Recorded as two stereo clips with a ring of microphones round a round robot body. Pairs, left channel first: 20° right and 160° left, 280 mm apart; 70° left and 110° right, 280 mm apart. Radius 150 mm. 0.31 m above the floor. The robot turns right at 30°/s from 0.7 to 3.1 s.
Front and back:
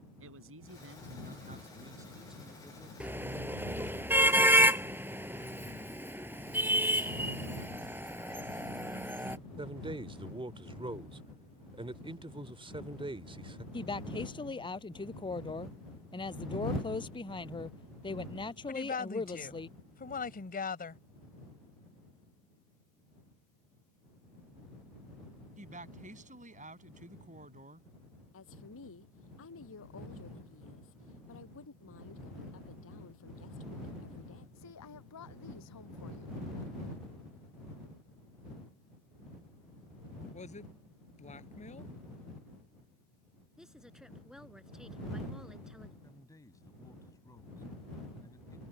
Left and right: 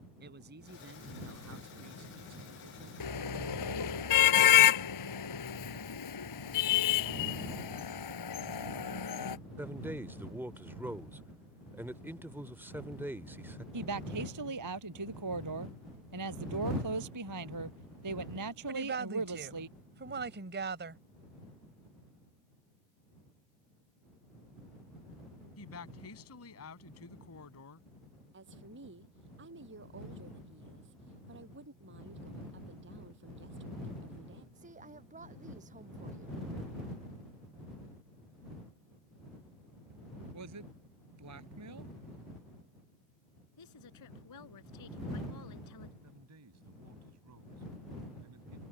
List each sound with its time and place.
0.2 s a man speaking: 165° right; by 2.9 s 100° right
3.0 s a car horn: 70° left; by 9.4 s 75° left
9.6 s a man speaking: straight behind
13.7 s a woman speaking: 95° right
18.7 s a woman speaking: 70° right
25.6 s a woman speaking: 95° left
28.3 s a woman speaking: 65° right
34.5 s a woman speaking: 50° right
40.3 s a man speaking: 85° right
43.6 s a woman speaking: 70° left
46.0 s a man speaking: 100° right